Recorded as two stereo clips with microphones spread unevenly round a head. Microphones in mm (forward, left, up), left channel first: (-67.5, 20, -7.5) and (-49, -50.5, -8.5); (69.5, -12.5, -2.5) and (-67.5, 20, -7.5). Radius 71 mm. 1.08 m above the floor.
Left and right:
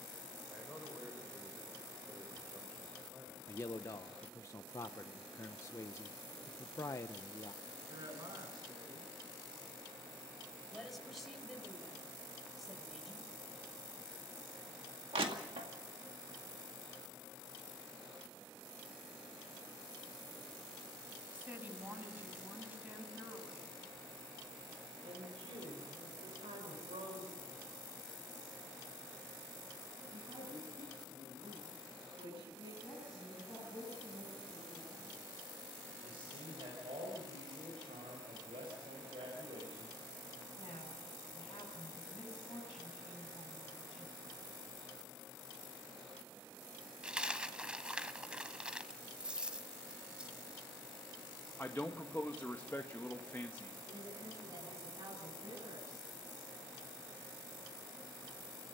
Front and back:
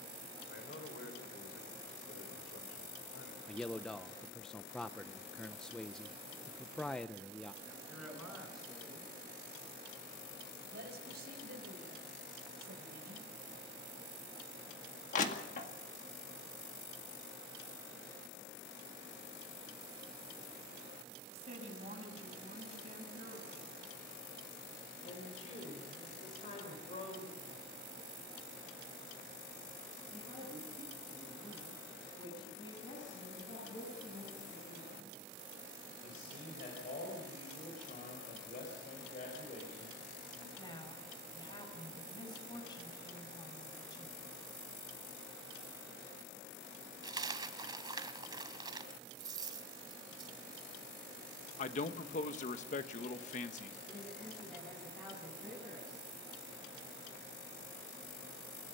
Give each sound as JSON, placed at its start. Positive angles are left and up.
{"t": 0.5, "sound": "a man speaking", "azimuth_deg": 5, "distance_m": 4.5}
{"t": 3.5, "sound": "a man speaking", "azimuth_deg": 70, "distance_m": 0.5}
{"t": 7.6, "sound": "a man speaking", "azimuth_deg": -105, "distance_m": 9.5}
{"t": 10.7, "sound": "a woman speaking", "azimuth_deg": -165, "distance_m": 4.5}
{"t": 15.1, "sound": "crushing", "azimuth_deg": -55, "distance_m": 2.0}
{"t": 21.3, "sound": "a woman speaking", "azimuth_deg": -145, "distance_m": 7.5}
{"t": 25.0, "sound": "a woman speaking", "azimuth_deg": -65, "distance_m": 5.5}
{"t": 30.1, "sound": "a woman speaking", "azimuth_deg": -75, "distance_m": 9.5}
{"t": 32.8, "sound": "a woman speaking", "azimuth_deg": 30, "distance_m": 8.5}
{"t": 36.0, "sound": "a man speaking", "azimuth_deg": -50, "distance_m": 5.5}
{"t": 40.6, "sound": "a woman speaking", "azimuth_deg": 50, "distance_m": 6.0}
{"t": 47.0, "sound": "a dropped coin", "azimuth_deg": -145, "distance_m": 1.1}
{"t": 51.6, "sound": "a man speaking", "azimuth_deg": 30, "distance_m": 1.2}
{"t": 53.9, "sound": "a woman speaking", "azimuth_deg": -100, "distance_m": 9.5}